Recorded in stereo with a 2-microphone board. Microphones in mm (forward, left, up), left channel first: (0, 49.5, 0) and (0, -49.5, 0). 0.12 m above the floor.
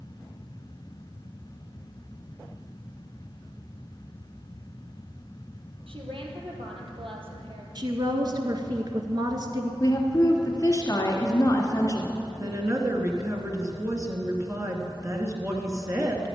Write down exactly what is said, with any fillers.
She ran for her bonnet to pull out some hair. She rose to her feet with modest dignity. We have proved that this guy is not handsome. Then another recovered his voice and replied, "That is what he said."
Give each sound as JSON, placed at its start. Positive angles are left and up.
{"t": 5.9, "sound": "a woman speaking", "side_deg": -65, "distance_m": 3.0}
{"t": 7.8, "sound": "a woman speaking", "side_deg": -45, "distance_m": 1.5}
{"t": 9.8, "sound": "a woman speaking", "side_deg": 30, "distance_m": 1.5}
{"t": 12.4, "sound": "a woman speaking", "side_deg": -30, "distance_m": 2.0}